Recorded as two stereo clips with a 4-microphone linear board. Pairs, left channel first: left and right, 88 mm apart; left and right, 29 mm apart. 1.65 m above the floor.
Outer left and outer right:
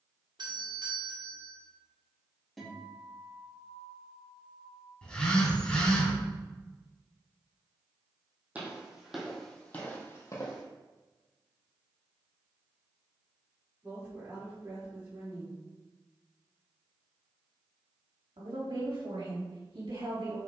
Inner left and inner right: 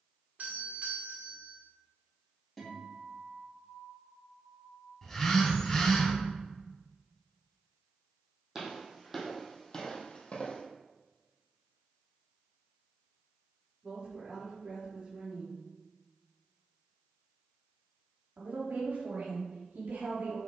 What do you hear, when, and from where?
0.4 s a doorbell: 60° right (ahead or behind), 1.9 m
2.6 s a guitar: centre (ahead or behind), 3 m
5.0 s a phone buzzing: 10° left (ahead or behind), 2.5 m
8.6 s footsteps: 15° right (ahead or behind), 3 m; by 10.6 s 45° left (ahead or behind), 2.5 m
13.8 s a woman speaking: 25° right (ahead or behind), 3.5 m
18.4 s a woman speaking: 80° right, 3.5 m